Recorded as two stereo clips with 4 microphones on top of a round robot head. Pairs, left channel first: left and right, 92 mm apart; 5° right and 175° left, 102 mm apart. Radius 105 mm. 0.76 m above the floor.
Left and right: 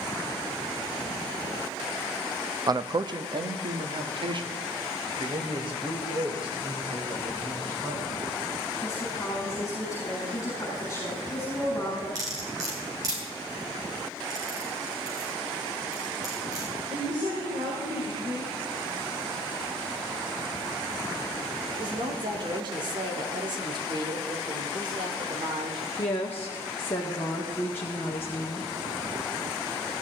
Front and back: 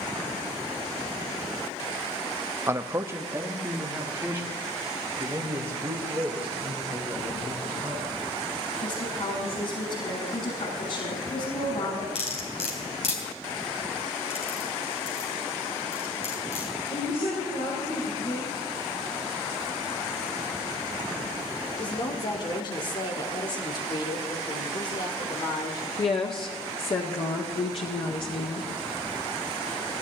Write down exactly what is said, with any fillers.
On approaching any human habitation, the Indians do place Mister Collins is returned to depart the ship. Please move on. It's no exaggeration to say that Edison was greeted with an enthusiastic homage. Yes, said Mark, reaching out his hand.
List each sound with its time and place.
2.7 s a man speaking: 125° right, 0.8 m; by 8.1 s 115° right, 5 m
8.8 s a woman speaking: 25° left, 9 m
12.2 s cutlery clinking: 35° right, 3.5 m
16.9 s a woman speaking: 40° right, 4.5 m
21.8 s a woman speaking: 50° right, 2.5 m
26.0 s a woman speaking: 25° left, 2 m